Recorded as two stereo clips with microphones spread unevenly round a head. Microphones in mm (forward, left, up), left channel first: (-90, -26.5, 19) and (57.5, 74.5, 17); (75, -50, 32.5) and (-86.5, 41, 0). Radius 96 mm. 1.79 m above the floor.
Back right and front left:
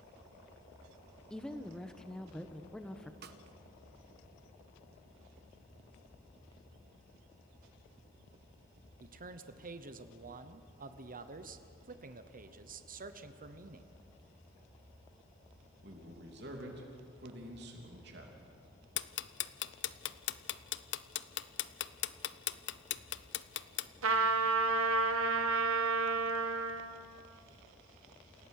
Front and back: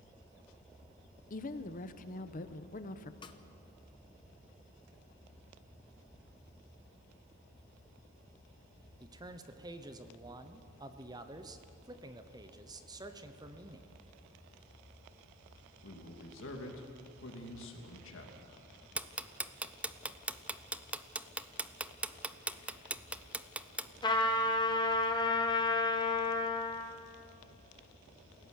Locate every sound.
1.3 s a woman speaking: 60° right, 0.9 m
3.2 s a snare drum: 20° left, 0.9 m
9.0 s a man speaking: 80° left, 1.1 m
15.8 s a man speaking: 5° right, 3 m
19.0 s ticking: 120° right, 0.6 m
24.0 s a trumpet: 35° left, 1.4 m